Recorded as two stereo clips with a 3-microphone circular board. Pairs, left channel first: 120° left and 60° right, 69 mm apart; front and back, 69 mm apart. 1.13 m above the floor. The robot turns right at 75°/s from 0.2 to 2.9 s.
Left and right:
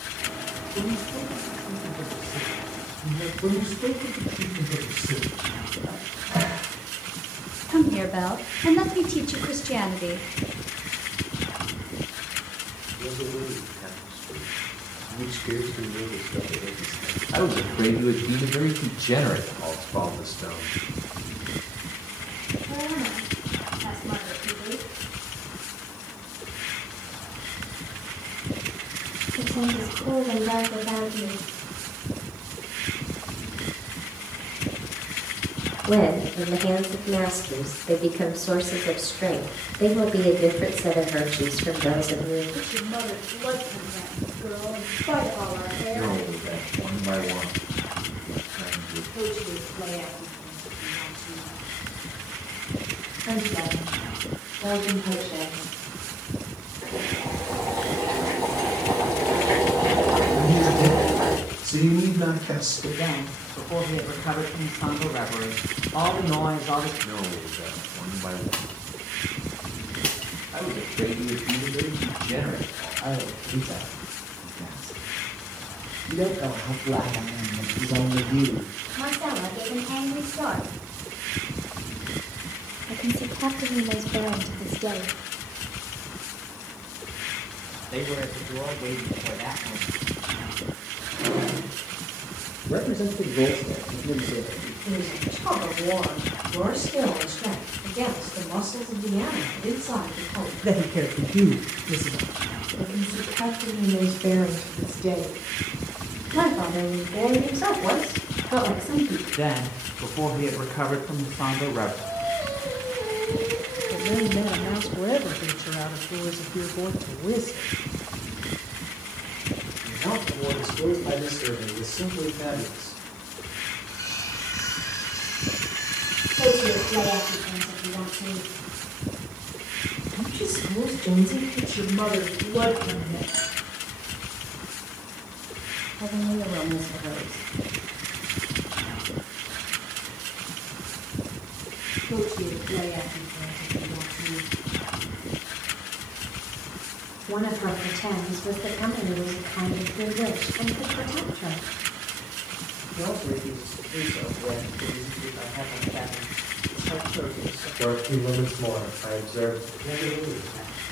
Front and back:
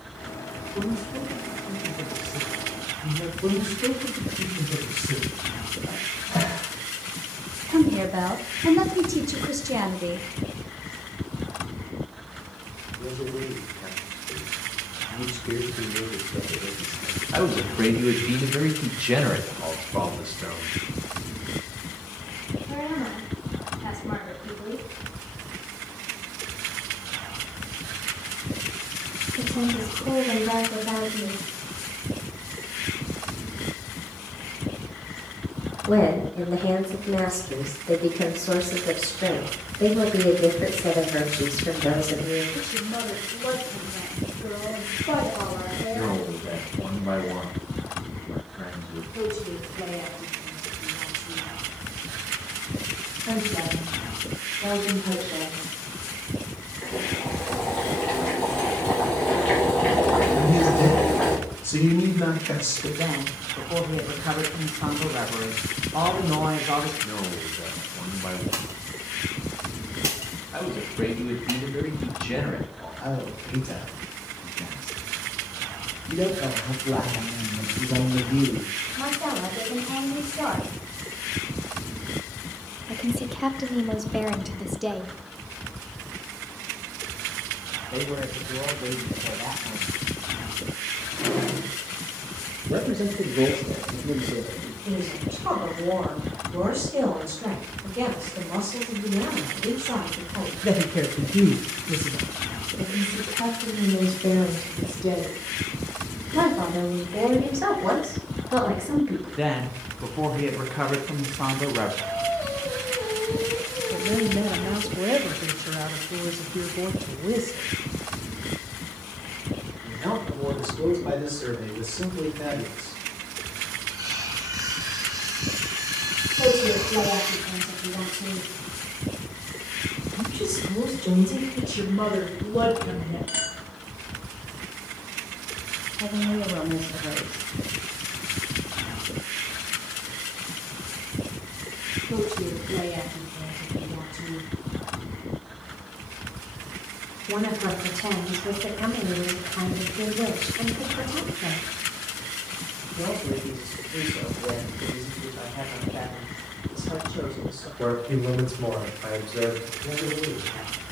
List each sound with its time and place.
0.7 s a man speaking: 75° left, 4 m; by 3.3 s 120° right, 4 m
3.4 s a man speaking: 120° right, 3.5 m
5.9 s a cupboard door: 25° right, 1.5 m
7.7 s a woman speaking: 165° right, 0.7 m
13.0 s a man speaking: 40° left, 1.0 m
17.3 s a man speaking: 105° left, 0.9 m
22.7 s a woman speaking: 50° right, 1.9 m
29.4 s a woman speaking: 85° right, 2.5 m
35.9 s a woman speaking: 35° left, 1.4 m
42.5 s a woman speaking: straight ahead, 2.5 m
45.9 s a man speaking: 50° right, 1.3 m
49.1 s a woman speaking: 45° left, 1.5 m
53.2 s a woman speaking: 110° right, 2 m
56.8 s boiling: 75° right, 4 m
60.4 s a man speaking: 50° right, 1.6 m
63.0 s a woman speaking: 145° left, 1.1 m
67.0 s a man speaking: 35° right, 0.8 m
68.5 s a pop: 175° right, 0.7 m
70.5 s a man speaking: 80° right, 1.7 m
73.0 s a man speaking: 75° right, 3.5 m
79.0 s a woman speaking: 100° right, 4 m
82.9 s a woman speaking: 90° right, 0.6 m
87.9 s a man speaking: 145° right, 1.0 m
91.1 s a drawer: 75° right, 2.5 m
92.7 s a man speaking: 155° left, 0.7 m
94.8 s a woman speaking: 125° right, 2.5 m
100.6 s a woman speaking: 40° right, 0.6 m
102.8 s a woman speaking: 15° left, 1.6 m
106.3 s a woman speaking: 125° right, 1.8 m
109.4 s a woman speaking: 95° left, 0.7 m
112.0 s singing: 50° right, 1.3 m
113.9 s a woman speaking: 145° left, 0.6 m
119.8 s a man speaking: 125° left, 1.5 m
123.9 s cutlery clinking: 155° left, 0.7 m
126.4 s a woman speaking: straight ahead, 3 m
130.1 s a woman speaking: 105° right, 4 m
131.6 s a woman speaking: 25° right, 2.5 m
133.3 s a clink: 120° left, 1.0 m
136.0 s a woman speaking: 110° right, 0.7 m
142.1 s a woman speaking: 130° left, 0.8 m
147.3 s a woman speaking: 135° left, 1.1 m
152.9 s a man speaking: 5° left, 1.8 m
157.8 s a man speaking: 100° left, 2 m
159.8 s a man speaking: 65° right, 4 m